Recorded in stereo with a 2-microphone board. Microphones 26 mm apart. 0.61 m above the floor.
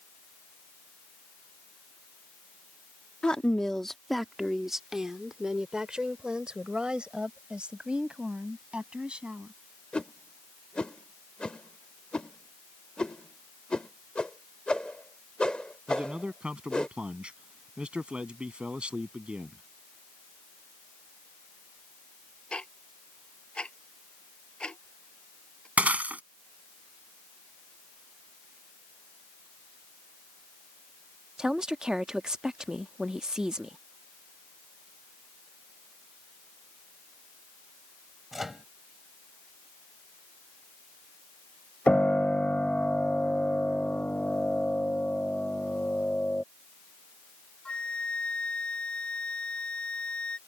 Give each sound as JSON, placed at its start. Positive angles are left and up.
{"t": 3.2, "sound": "a woman speaking", "side_deg": 35}
{"t": 9.9, "sound": "a whoosh", "side_deg": 40}
{"t": 15.9, "sound": "a man speaking", "side_deg": -45}
{"t": 22.5, "sound": "ticking", "side_deg": 40}
{"t": 25.8, "sound": "breaking glass", "side_deg": -85}
{"t": 31.4, "sound": "a woman speaking", "side_deg": -30}
{"t": 38.3, "sound": "a microwave", "side_deg": -10}
{"t": 41.9, "sound": "a piano", "side_deg": 70}
{"t": 47.6, "sound": "a flute", "side_deg": 45}